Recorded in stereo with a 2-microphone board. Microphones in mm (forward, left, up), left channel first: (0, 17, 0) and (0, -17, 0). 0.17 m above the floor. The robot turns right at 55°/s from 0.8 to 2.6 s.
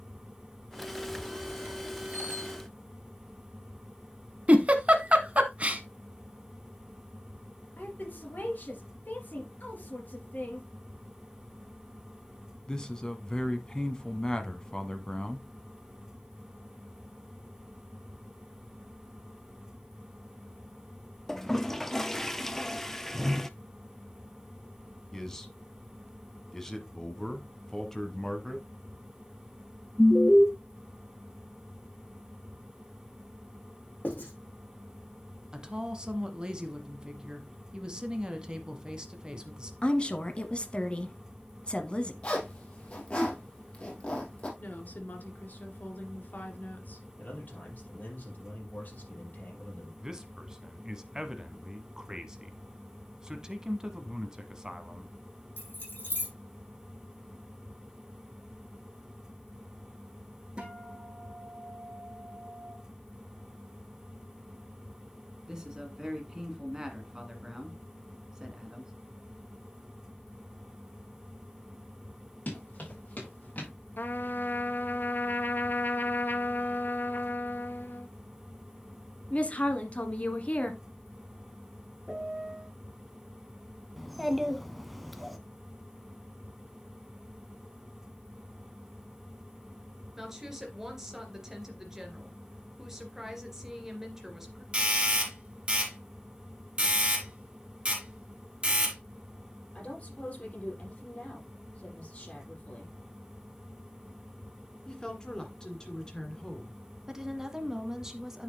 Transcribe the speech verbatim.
I've been so anxious, fancying all sorts of things. This is a very painful matter, Father Brown. Is, is it over? Faltered Margaret. A tall, somewhat lazy-looking figure. He was sitting at a table face to face with the... I'm sure it was thirty, said Lizzie. No, said Monte Cristo, folding the five notes. At other times, the limbs of the running horses get entangled in the... This person is evidently crazy. So take him to the lunatic asylum. This is a very painful matter, Father Brown, said Adams. Miss Harlan told me you were here. I do. Malchus at once sought the tent of the general, who was surprised at seeing a minter was present. I don't suppose we can do anything now, said Missus Shagg ruefully. He felt reluctant to return home. But in another moment she was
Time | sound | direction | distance
0.9 | a squeak | 145° right | 1.8 m
4.5 | a giggle | 40° right (ahead or behind) | 1.1 m
7.8 | a woman speaking | 55° left (ahead or behind) | 3.5 m
12.7 | a man speaking | 20° left (ahead or behind) | 1.3 m
21.3 | a toilet flushing | 10° left (ahead or behind) | 0.5 m
25.1 | a man speaking | 10° left (ahead or behind) | 1.2 m
30.0 | an alarm | 20° left (ahead or behind) | 1.4 m
34.0 | writing | 55° left (ahead or behind) | 6.5 m
35.5 | a woman speaking | 20° right (ahead or behind) | 1.2 m
39.8 | a woman speaking | 30° left (ahead or behind) | 1.2 m
42.2 | a zipper | 35° left (ahead or behind) | 3 m
44.6 | a woman speaking | 55° left (ahead or behind) | 2 m
47.2 | a man speaking | 55° left (ahead or behind) | 4.5 m
50.0 | a man speaking | 15° right (ahead or behind) | 1.0 m
55.6 | keys jangling | 65° left (ahead or behind) | 6.5 m
60.6 | a guitar | 30° right (ahead or behind) | 2.5 m
65.5 | a man speaking | 15° right (ahead or behind) | 2 m
72.5 | running footsteps | 55° left (ahead or behind) | 5.5 m
74.0 | a trumpet | 70° left (ahead or behind) | 0.6 m
79.3 | a woman speaking | 40° left (ahead or behind) | 1.4 m
82.1 | a piano | 20° right (ahead or behind) | 1.0 m
84.0 | a child speaking | centre (ahead or behind) | 0.9 m
90.2 | a woman speaking | 10° right (ahead or behind) | 2.5 m
94.7 | a doorbell | 30° right (ahead or behind) | 3 m
99.8 | a woman speaking | 40° left (ahead or behind) | 5.5 m
104.9 | a woman speaking | 20° left (ahead or behind) | 1.9 m
107.1 | a woman speaking | 15° right (ahead or behind) | 1.3 m